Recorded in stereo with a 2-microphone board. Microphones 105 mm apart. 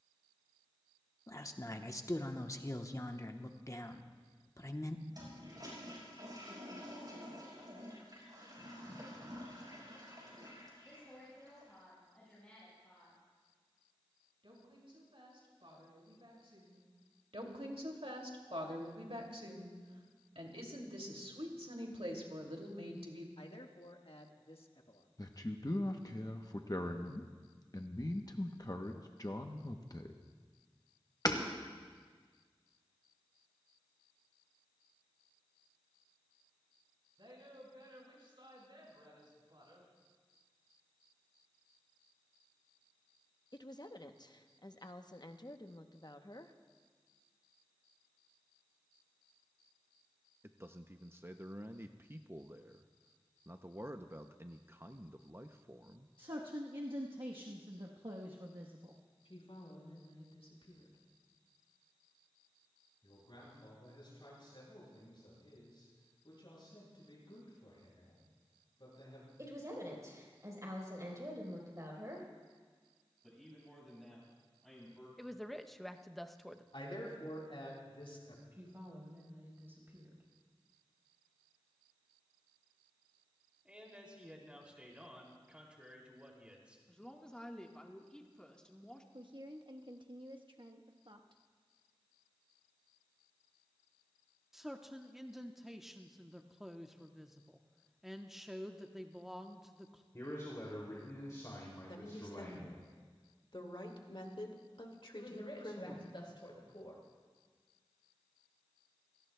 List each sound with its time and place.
1.3 s a man speaking: 35° left (ahead or behind), 0.9 m
5.1 s a toilet flushing: 45° right (ahead or behind), 5 m
10.8 s a woman speaking: 10° left (ahead or behind), 5.5 m
14.4 s a woman speaking: 65° right (ahead or behind), 5.5 m
17.3 s a woman speaking: 75° right (ahead or behind), 2.5 m
23.4 s a man speaking: 75° left (ahead or behind), 1.5 m
25.2 s a man speaking: 40° left (ahead or behind), 0.8 m
31.2 s hammering: 45° left (ahead or behind), 1.4 m
37.2 s a woman speaking: 60° right (ahead or behind), 5.5 m
43.5 s a woman speaking: 45° left (ahead or behind), 0.8 m
50.4 s a man speaking: 25° right (ahead or behind), 0.5 m
56.2 s a man speaking: 55° right (ahead or behind), 1.2 m
59.2 s a woman speaking: 80° left, 4 m
63.0 s a man speaking: 55° left (ahead or behind), 8.5 m
69.4 s a woman speaking: 35° right (ahead or behind), 4 m
73.2 s a man speaking: centre (ahead or behind), 6 m
75.2 s a woman speaking: centre (ahead or behind), 0.7 m
76.7 s a man speaking: 70° left (ahead or behind), 3.5 m
78.5 s a woman speaking: 20° right (ahead or behind), 5 m
83.7 s a man speaking: 10° right (ahead or behind), 2.5 m
86.9 s a woman speaking: 10° left (ahead or behind), 1.4 m
89.1 s a woman speaking: 55° right (ahead or behind), 1.2 m
94.5 s a man speaking: 5° right (ahead or behind), 0.8 m
100.1 s a man speaking: 35° left (ahead or behind), 2.5 m
101.9 s a woman speaking: 60° left (ahead or behind), 1.8 m
105.1 s a woman speaking: 60° left (ahead or behind), 4 m